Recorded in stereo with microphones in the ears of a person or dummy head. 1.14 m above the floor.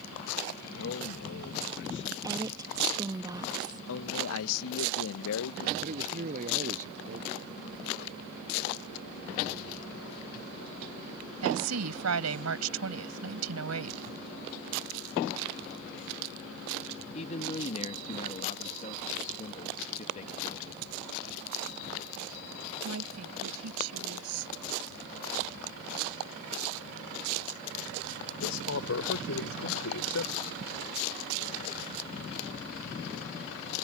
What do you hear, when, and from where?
0.8 s a man speaking: 55° left (ahead or behind)
2.2 s a woman speaking: 15° right (ahead or behind)
3.9 s a man speaking: 75° left (ahead or behind)
5.8 s a man speaking: 45° right (ahead or behind)
11.4 s a woman speaking: 80° right
17.1 s a man speaking: 30° left (ahead or behind)
22.8 s a woman speaking: 85° right
28.4 s a man speaking: 75° left (ahead or behind)